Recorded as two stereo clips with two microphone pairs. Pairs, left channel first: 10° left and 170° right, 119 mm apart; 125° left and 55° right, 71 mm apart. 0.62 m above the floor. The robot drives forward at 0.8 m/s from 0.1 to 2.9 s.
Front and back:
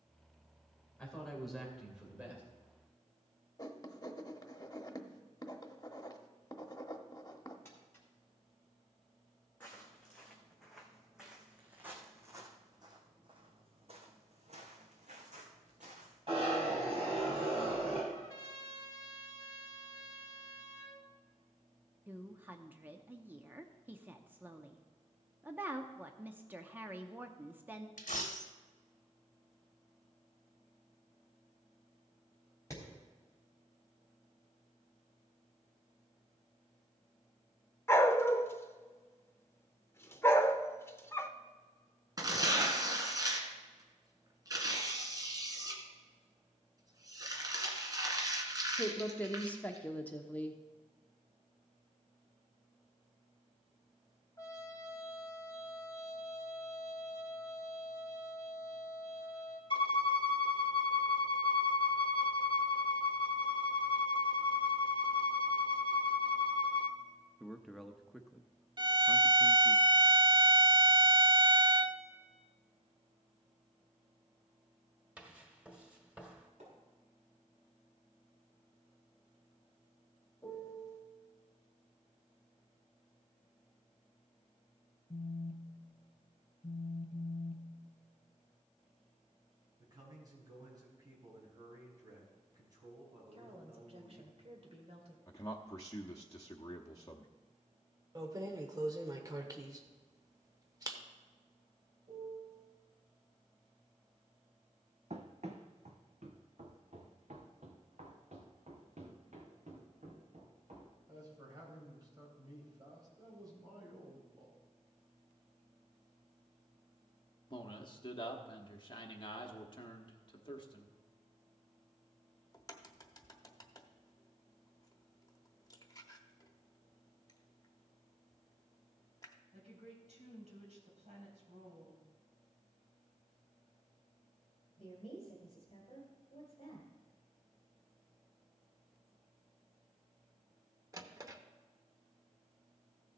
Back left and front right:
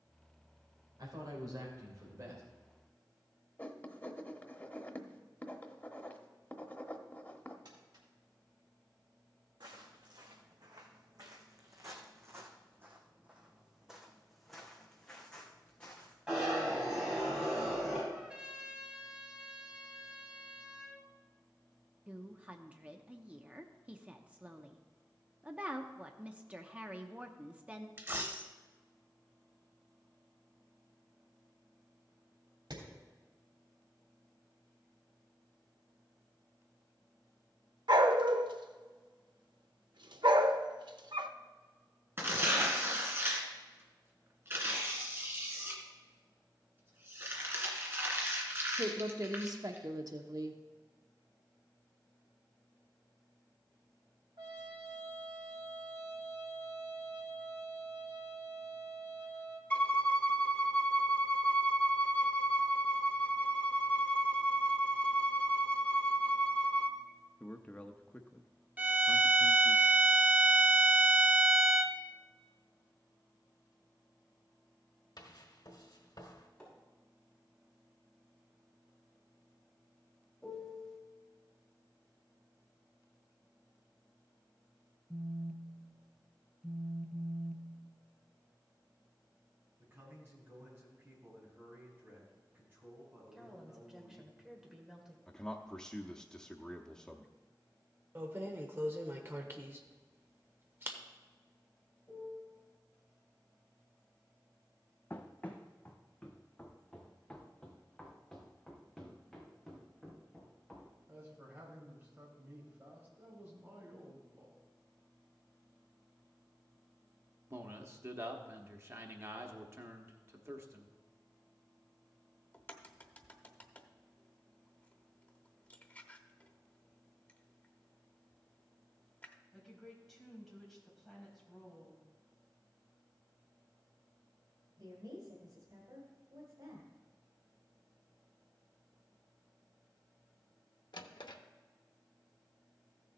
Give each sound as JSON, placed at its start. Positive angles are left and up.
{"t": 1.0, "sound": "a man speaking", "azimuth_deg": -75, "distance_m": 3.0}
{"t": 3.6, "sound": "writing", "azimuth_deg": 65, "distance_m": 0.9}
{"t": 7.7, "sound": "crumpling", "azimuth_deg": -60, "distance_m": 2.5}
{"t": 9.6, "sound": "footsteps", "azimuth_deg": -70, "distance_m": 3.0}
{"t": 16.3, "sound": "a zipper", "azimuth_deg": -130, "distance_m": 5.0}
{"t": 18.1, "sound": "a trumpet", "azimuth_deg": 10, "distance_m": 1.2}
{"t": 22.1, "sound": "a woman speaking", "azimuth_deg": -115, "distance_m": 0.7}
{"t": 28.0, "sound": "a dropped coin", "azimuth_deg": 5, "distance_m": 0.9}
{"t": 32.7, "sound": "hammering", "azimuth_deg": -55, "distance_m": 3.0}
{"t": 37.9, "sound": "a dog barking", "azimuth_deg": -65, "distance_m": 0.6}
{"t": 42.2, "sound": "tearing paper", "azimuth_deg": -110, "distance_m": 2.0}
{"t": 48.8, "sound": "a woman speaking", "azimuth_deg": -70, "distance_m": 0.9}
{"t": 54.4, "sound": "a trumpet", "azimuth_deg": -55, "distance_m": 1.1}
{"t": 59.7, "sound": "a violin", "azimuth_deg": 55, "distance_m": 0.7}
{"t": 67.4, "sound": "a man speaking", "azimuth_deg": 105, "distance_m": 0.6}
{"t": 68.8, "sound": "a violin", "azimuth_deg": -125, "distance_m": 0.6}
{"t": 75.2, "sound": "writing", "azimuth_deg": 110, "distance_m": 1.6}
{"t": 76.6, "sound": "a splash", "azimuth_deg": -150, "distance_m": 5.5}
{"t": 80.4, "sound": "a piano", "azimuth_deg": 55, "distance_m": 1.3}
{"t": 85.1, "sound": "a phone buzzing", "azimuth_deg": 35, "distance_m": 0.6}
{"t": 89.8, "sound": "a man speaking", "azimuth_deg": -115, "distance_m": 5.5}
{"t": 93.3, "sound": "a woman speaking", "azimuth_deg": -135, "distance_m": 1.9}
{"t": 95.3, "sound": "a man speaking", "azimuth_deg": 55, "distance_m": 0.7}
{"t": 98.2, "sound": "keys jangling", "azimuth_deg": -115, "distance_m": 1.1}
{"t": 102.1, "sound": "a piano", "azimuth_deg": -175, "distance_m": 3.0}
{"t": 105.1, "sound": "running footsteps", "azimuth_deg": -170, "distance_m": 1.2}
{"t": 111.1, "sound": "a man speaking", "azimuth_deg": -115, "distance_m": 3.5}
{"t": 117.5, "sound": "a man speaking", "azimuth_deg": -20, "distance_m": 1.1}
{"t": 122.5, "sound": "a crack", "azimuth_deg": 65, "distance_m": 0.9}
{"t": 129.5, "sound": "a woman speaking", "azimuth_deg": -145, "distance_m": 4.5}
{"t": 134.8, "sound": "a woman speaking", "azimuth_deg": -25, "distance_m": 1.9}
{"t": 140.9, "sound": "a drawer", "azimuth_deg": 130, "distance_m": 0.9}